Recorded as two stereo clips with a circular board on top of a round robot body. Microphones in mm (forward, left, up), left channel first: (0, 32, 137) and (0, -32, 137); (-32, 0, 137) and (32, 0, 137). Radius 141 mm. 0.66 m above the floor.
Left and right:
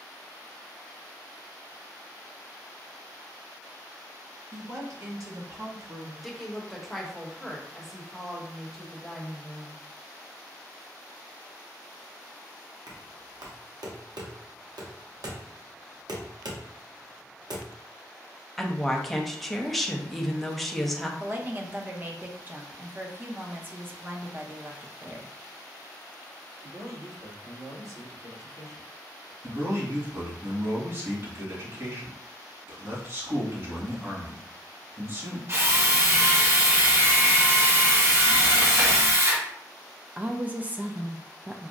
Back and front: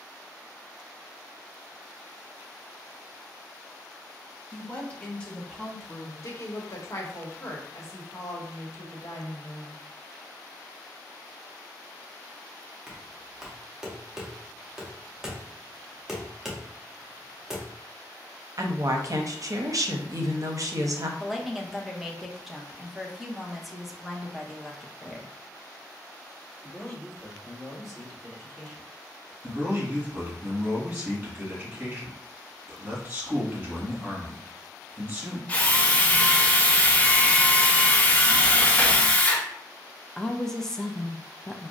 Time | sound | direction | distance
4.5 | a woman speaking | 115° right | 1.7 m
6.2 | a woman speaking | 175° right | 1.2 m
12.9 | knocking | 85° right | 0.8 m
18.6 | a woman speaking | 5° left | 0.8 m
21.2 | a woman speaking | 85° right | 0.8 m
26.6 | a man speaking | 95° right | 1.8 m
29.4 | a man speaking | 55° right | 1.8 m
35.5 | a drill | 120° right | 0.9 m
40.2 | a woman speaking | 105° right | 0.5 m